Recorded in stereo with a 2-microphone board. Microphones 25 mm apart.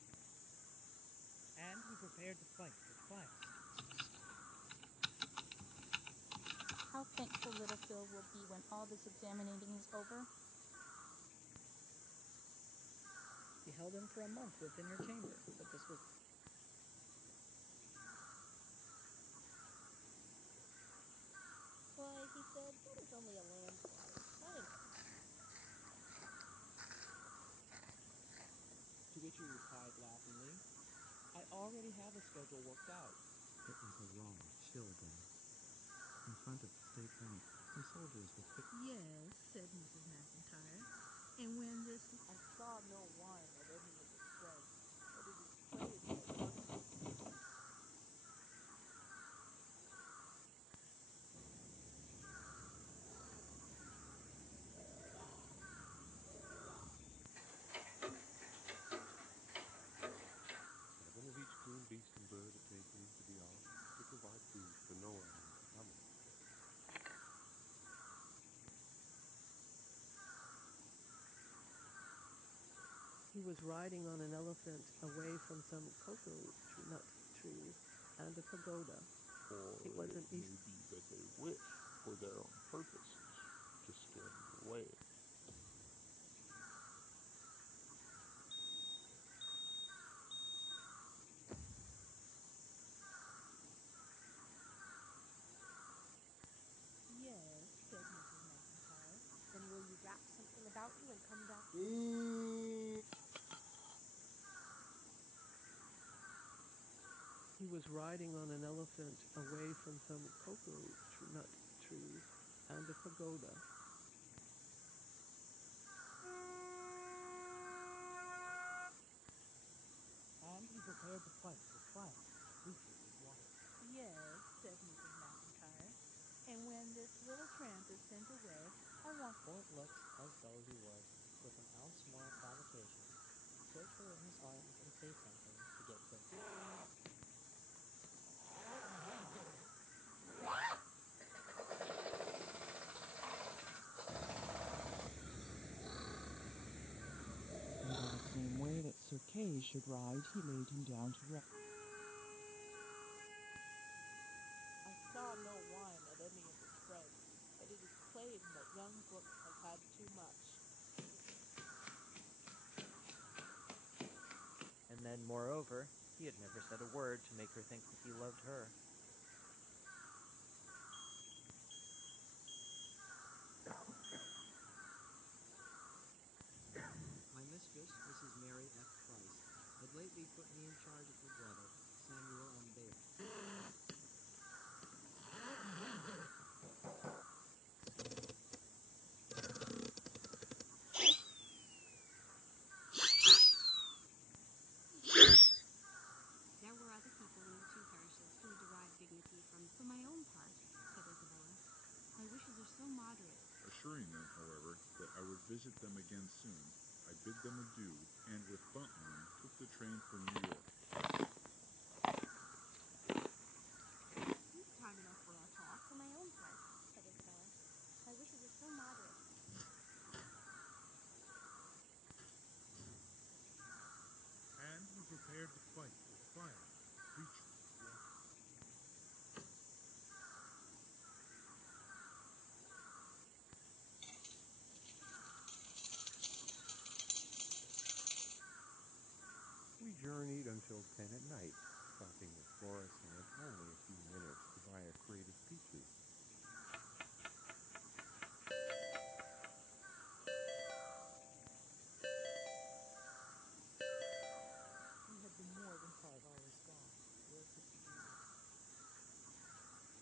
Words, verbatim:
And he prepared to fight with fire. How thankful little Phil will be when all this examining is over. She held him for a month within her chamber, but this was... Why, he said, that is only a landslide, not an earthquake. To which he replied laughingly, I already have a schedule worked out. It was a raw, chill day. In front of the state bank, some soldiers with thick... Yes, said Missus McIntyre. And when this... I saw no wine at any of the spreads, but it is praised by conscience. Seven of each clean beast and bird are taken into the ark to provide food for Noah and his family. He was riding on an elephant away from some cocoa tree, nut trees and a pagoda. Or it, was it an may be that they wish for their own purposes to scare me away. Yes, said Missus McIntyre. Then will you wrap something about you and come back? Mm. He was riding on an elephant away from some cocoa tree, nut trees and a pagoda. And he prepared to fight with fire, bleaching with water. Yes, said Missus McIntyre. And when this little tramp is sent away, I want... For it looks as though he would, with an ounce more of provocation, take her in his arms and say something to get her... And in the same way that Sir Kay should ride, he laid him down to rest. I saw no wine at any of the spreads, but it is plain that young Brooks has had too much. And then, moreover, he had never said a word to make her think that he loved her. My mistress, Missus Mary F. Price, had lately put me in charge of her brother, Samuel M. Bailey. There were other people in the two parishes who derived dignity from... For my own part, said Isabella, my wishes are so moderate. Assuring them, however, that I would visit them again soon, I bid them adieu, and with Buntline took the train for New York. We've time enough for our talk. For my own part, said Isabella, my wishes are so moderate. And he prepared to fight with fire, bleaching with water. We journeyed until ten at night, stopping at Florissant only a few minutes to buy a crate of peaches. He had been more than five hours gone. Where could he be?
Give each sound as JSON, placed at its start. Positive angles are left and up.
{"t": 1.6, "sound": "a man speaking", "side_deg": 20}
{"t": 3.4, "sound": "typing on a keyboard", "side_deg": -10}
{"t": 6.9, "sound": "a woman speaking", "side_deg": -25}
{"t": 13.7, "sound": "a man speaking", "side_deg": -10}
{"t": 15.0, "sound": "knocking", "side_deg": -50}
{"t": 22.0, "sound": "a woman speaking", "side_deg": -55}
{"t": 23.7, "sound": "chewing", "side_deg": -70}
{"t": 29.1, "sound": "a woman speaking", "side_deg": 40}
{"t": 33.7, "sound": "a man speaking", "side_deg": -20}
{"t": 38.7, "sound": "a woman speaking", "side_deg": 15}
{"t": 42.3, "sound": "a woman speaking", "side_deg": -70}
{"t": 45.7, "sound": "a rattle", "side_deg": 75}
{"t": 51.3, "sound": "laughter", "side_deg": 25}
{"t": 57.4, "sound": "ticking", "side_deg": -85}
{"t": 60.9, "sound": "a man speaking", "side_deg": -85}
{"t": 66.9, "sound": "cutlery clinking", "side_deg": -65}
{"t": 73.3, "sound": "a woman speaking", "side_deg": 0}
{"t": 79.5, "sound": "a man speaking", "side_deg": 60}
{"t": 85.5, "sound": "a pop", "side_deg": -45}
{"t": 88.5, "sound": "a fire alarm", "side_deg": -40}
{"t": 91.5, "sound": "a pop", "side_deg": -80}
{"t": 97.1, "sound": "a woman speaking", "side_deg": -65}
{"t": 99.5, "sound": "a woman speaking", "side_deg": 20}
{"t": 101.7, "sound": "a shout", "side_deg": -35}
{"t": 103.1, "sound": "a dropped coin", "side_deg": -60}
{"t": 107.6, "sound": "a woman speaking", "side_deg": -15}
{"t": 116.2, "sound": "a flute", "side_deg": 5}
{"t": 120.4, "sound": "a man speaking", "side_deg": -40}
{"t": 123.8, "sound": "a woman speaking", "side_deg": -30}
{"t": 129.5, "sound": "a man speaking", "side_deg": -60}
{"t": 136.3, "sound": "a zipper", "side_deg": -55}
{"t": 141.2, "sound": "a drill", "side_deg": -75}
{"t": 144.1, "sound": "laughter", "side_deg": 15}
{"t": 147.8, "sound": "a woman speaking", "side_deg": 55}
{"t": 151.5, "sound": "a flute", "side_deg": -5}
{"t": 154.8, "sound": "a woman speaking", "side_deg": 30}
{"t": 161.0, "sound": "running footsteps", "side_deg": -65}
{"t": 164.9, "sound": "a man speaking", "side_deg": -60}
{"t": 170.9, "sound": "an alarm", "side_deg": 10}
{"t": 173.7, "sound": "a cough", "side_deg": 10}
{"t": 177.3, "sound": "a man speaking", "side_deg": -10}
{"t": 183.2, "sound": "a zipper", "side_deg": 40}
{"t": 186.4, "sound": "hammering", "side_deg": -75}
{"t": 187.9, "sound": "a camera shutter", "side_deg": 10}
{"t": 190.9, "sound": "a siren", "side_deg": -45}
{"t": 196.6, "sound": "a woman speaking", "side_deg": 25}
{"t": 199.8, "sound": "a woman speaking", "side_deg": -20}
{"t": 203.6, "sound": "a man speaking", "side_deg": 40}
{"t": 210.3, "sound": "chewing", "side_deg": -30}
{"t": 214.5, "sound": "a woman speaking", "side_deg": -20}
{"t": 215.9, "sound": "a woman speaking", "side_deg": -40}
{"t": 219.4, "sound": "a cupboard door", "side_deg": 50}
{"t": 224.6, "sound": "a man speaking", "side_deg": 45}
{"t": 229.4, "sound": "a cupboard door", "side_deg": -45}
{"t": 234.0, "sound": "cutlery clinking", "side_deg": 15}
{"t": 239.8, "sound": "a man speaking", "side_deg": -40}
{"t": 246.7, "sound": "ticking", "side_deg": -20}
{"t": 248.5, "sound": "a ringtone", "side_deg": 5}
{"t": 255.1, "sound": "a woman speaking", "side_deg": -40}